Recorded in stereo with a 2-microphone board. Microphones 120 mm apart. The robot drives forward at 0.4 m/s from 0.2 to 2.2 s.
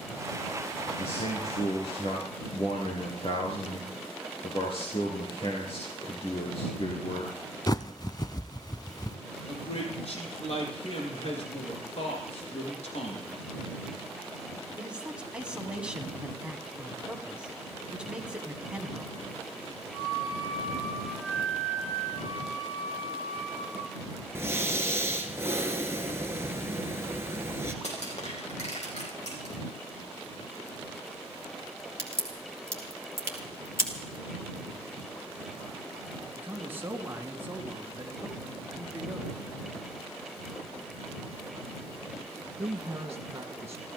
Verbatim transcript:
The same fools, not one in a thousand of our skilled mechanics could do this good work. A great chief like him has been a thought through time. It is such isolation of an act for a purpose, which makes it mechanical. So wide and so long that it couldn't be known. Who has practiced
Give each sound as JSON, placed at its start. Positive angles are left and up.
{"t": 1.0, "sound": "a man speaking", "side_deg": 60, "distance_m": 3.0}
{"t": 7.7, "sound": "a bird", "side_deg": 35, "distance_m": 0.7}
{"t": 9.5, "sound": "a man speaking", "side_deg": 70, "distance_m": 6.5}
{"t": 14.8, "sound": "a man speaking", "side_deg": -10, "distance_m": 1.9}
{"t": 19.9, "sound": "a flute", "side_deg": 0, "distance_m": 3.5}
{"t": 24.4, "sound": "breathing", "side_deg": -20, "distance_m": 1.8}
{"t": 27.8, "sound": "crushing", "side_deg": 80, "distance_m": 5.5}
{"t": 32.0, "sound": "a crack", "side_deg": -25, "distance_m": 3.0}
{"t": 36.4, "sound": "a man speaking", "side_deg": -20, "distance_m": 3.0}
{"t": 42.6, "sound": "a man speaking", "side_deg": -25, "distance_m": 1.5}